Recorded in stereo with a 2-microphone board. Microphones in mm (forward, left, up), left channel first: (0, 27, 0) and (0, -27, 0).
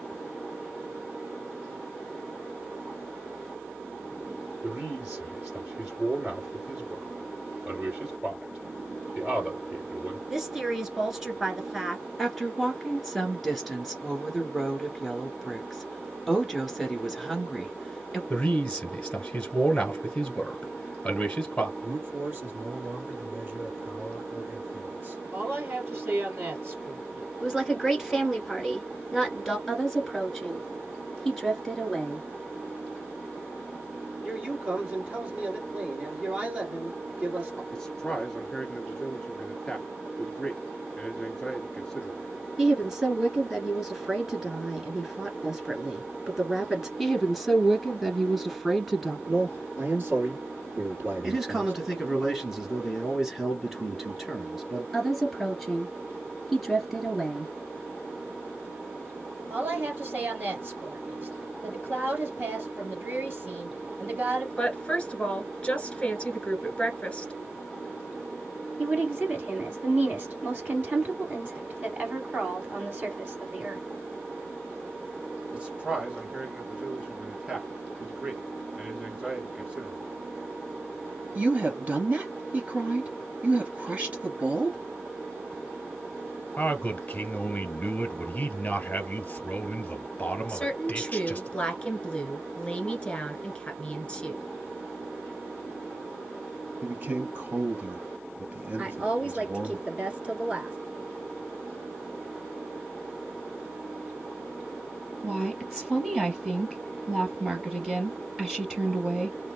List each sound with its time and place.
4.6 s a man speaking: 25° right (ahead or behind), 1.9 m
10.3 s a woman speaking: 10° right (ahead or behind), 1.1 m
12.2 s a woman speaking: centre (ahead or behind), 1.1 m
18.3 s a man speaking: 15° left (ahead or behind), 1.1 m
21.8 s a man speaking: 45° right (ahead or behind), 2.5 m
25.3 s a woman speaking: 55° right (ahead or behind), 2 m
27.4 s a woman speaking: 5° right (ahead or behind), 1.4 m
29.7 s a woman speaking: centre (ahead or behind), 1.4 m
34.2 s a man speaking: 25° right (ahead or behind), 1.9 m
37.7 s a man speaking: 10° left (ahead or behind), 1.3 m
42.6 s a woman speaking: 10° right (ahead or behind), 1.7 m
47.0 s a woman speaking: 5° right (ahead or behind), 1.2 m
49.3 s a man speaking: 45° right (ahead or behind), 1.5 m
51.2 s a man speaking: 10° right (ahead or behind), 1.5 m
54.9 s a woman speaking: centre (ahead or behind), 2.0 m
59.5 s a woman speaking: 45° right (ahead or behind), 2 m
64.6 s a woman speaking: 20° left (ahead or behind), 1.2 m
68.8 s a woman speaking: 40° right (ahead or behind), 2 m
75.5 s a man speaking: 20° right (ahead or behind), 1.7 m
81.3 s a woman speaking: 35° right (ahead or behind), 2 m
86.6 s a man speaking: 25° left (ahead or behind), 1.1 m
90.5 s a woman speaking: 20° left (ahead or behind), 1.1 m
96.8 s a man speaking: 40° right (ahead or behind), 1.7 m
98.8 s a woman speaking: 25° right (ahead or behind), 1.2 m
105.2 s a woman speaking: 10° right (ahead or behind), 1.8 m